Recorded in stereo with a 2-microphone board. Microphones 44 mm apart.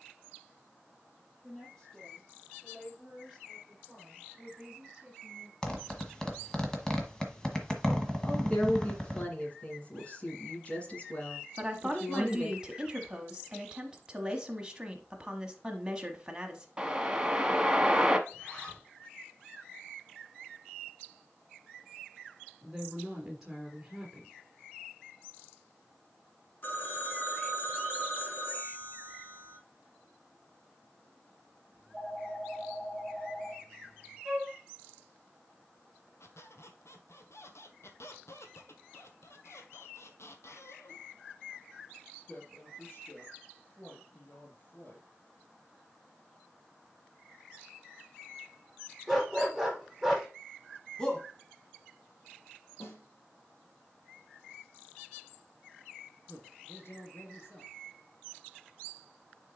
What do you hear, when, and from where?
1.4 s a woman speaking: 10° left (ahead or behind), 5 m; by 5.5 s 25° right (ahead or behind), 4 m
5.6 s a zipper: 15° left (ahead or behind), 1.3 m
8.2 s a woman speaking: 30° left (ahead or behind), 2.5 m
11.6 s a woman speaking: 20° right (ahead or behind), 1.1 m
16.8 s a whoosh: 15° right (ahead or behind), 1.0 m
18.3 s a zipper: 15° left (ahead or behind), 3 m
22.6 s a woman speaking: 10° right (ahead or behind), 3 m
26.6 s a phone ringing: 45° left (ahead or behind), 1.7 m
31.7 s a phone ringing: centre (ahead or behind), 5.5 m
34.2 s a flute: 15° right (ahead or behind), 1.6 m
36.2 s a squeak: 80° left, 0.9 m
42.1 s a woman speaking: 40° left (ahead or behind), 2.5 m
49.1 s a dog barking: centre (ahead or behind), 2.0 m
51.0 s a shout: 20° left (ahead or behind), 1.3 m
52.8 s a snare drum: 70° left (ahead or behind), 1.3 m
56.3 s a man speaking: 60° left (ahead or behind), 2.5 m